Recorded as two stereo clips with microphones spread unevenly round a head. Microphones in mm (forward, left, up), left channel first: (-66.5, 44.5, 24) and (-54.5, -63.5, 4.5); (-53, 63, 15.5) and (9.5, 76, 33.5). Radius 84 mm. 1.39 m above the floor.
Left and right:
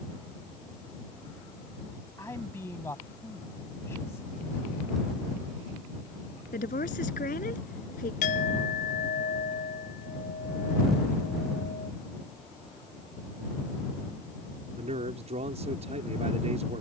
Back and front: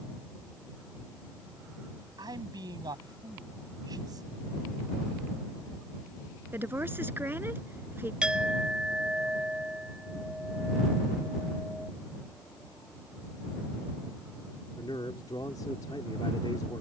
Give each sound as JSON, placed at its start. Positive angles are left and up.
{"t": 2.2, "sound": "a man speaking", "azimuth_deg": 20}
{"t": 6.5, "sound": "a woman speaking", "azimuth_deg": 65}
{"t": 8.2, "sound": "a clink", "azimuth_deg": 85}
{"t": 14.8, "sound": "a man speaking", "azimuth_deg": -105}